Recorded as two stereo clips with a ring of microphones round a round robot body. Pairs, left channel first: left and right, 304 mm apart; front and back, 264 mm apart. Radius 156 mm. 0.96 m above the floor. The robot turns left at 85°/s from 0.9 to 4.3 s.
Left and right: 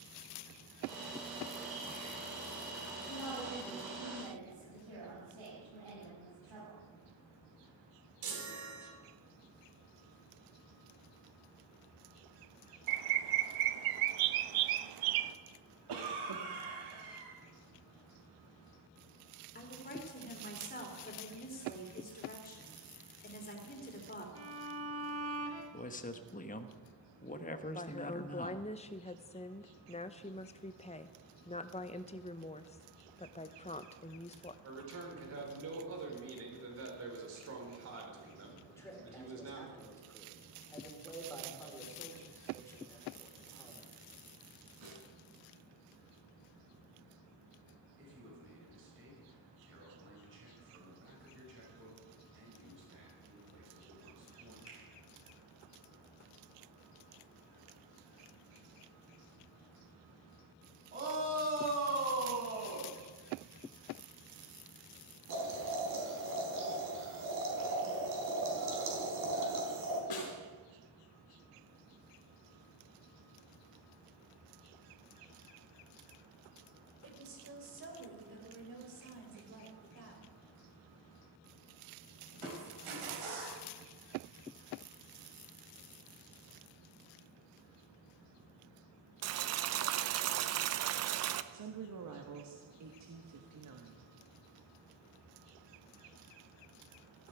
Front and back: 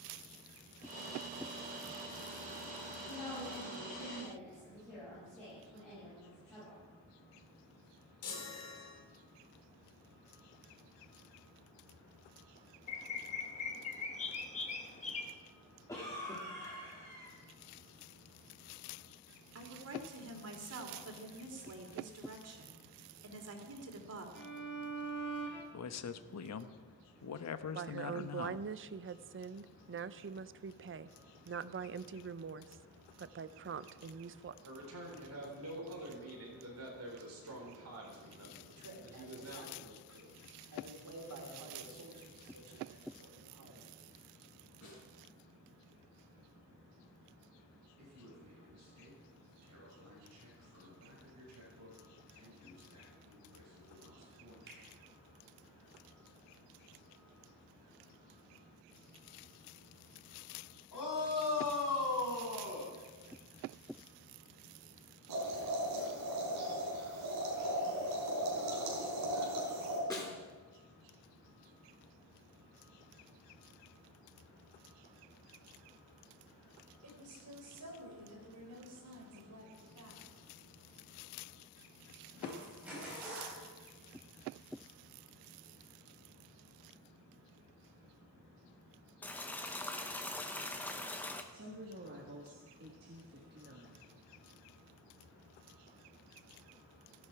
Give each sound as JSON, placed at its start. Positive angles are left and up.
{"t": 3.1, "sound": "a woman speaking", "azimuth_deg": 20, "distance_m": 7.0}
{"t": 8.2, "sound": "a chime", "azimuth_deg": -45, "distance_m": 3.0}
{"t": 12.9, "sound": "a bird", "azimuth_deg": -70, "distance_m": 0.6}
{"t": 15.9, "sound": "a cough", "azimuth_deg": -80, "distance_m": 2.0}
{"t": 19.6, "sound": "a woman speaking", "azimuth_deg": 150, "distance_m": 3.0}
{"t": 24.4, "sound": "a violin", "azimuth_deg": -50, "distance_m": 1.9}
{"t": 25.7, "sound": "a man speaking", "azimuth_deg": 25, "distance_m": 1.0}
{"t": 27.7, "sound": "a woman speaking", "azimuth_deg": 155, "distance_m": 0.7}
{"t": 34.6, "sound": "a man speaking", "azimuth_deg": -135, "distance_m": 4.5}
{"t": 38.7, "sound": "a man speaking", "azimuth_deg": 170, "distance_m": 3.5}
{"t": 44.8, "sound": "a snare drum", "azimuth_deg": -45, "distance_m": 9.5}
{"t": 48.0, "sound": "a man speaking", "azimuth_deg": -140, "distance_m": 6.0}
{"t": 54.7, "sound": "a finger snap", "azimuth_deg": -160, "distance_m": 7.5}
{"t": 60.9, "sound": "a shout", "azimuth_deg": -25, "distance_m": 6.5}
{"t": 65.3, "sound": "boiling", "azimuth_deg": -140, "distance_m": 4.0}
{"t": 70.1, "sound": "a snare drum", "azimuth_deg": 75, "distance_m": 4.0}
{"t": 77.0, "sound": "a woman speaking", "azimuth_deg": -140, "distance_m": 4.0}
{"t": 82.3, "sound": "crushing", "azimuth_deg": -95, "distance_m": 5.0}
{"t": 89.2, "sound": "boiling", "azimuth_deg": -80, "distance_m": 0.7}
{"t": 91.5, "sound": "a woman speaking", "azimuth_deg": -125, "distance_m": 1.5}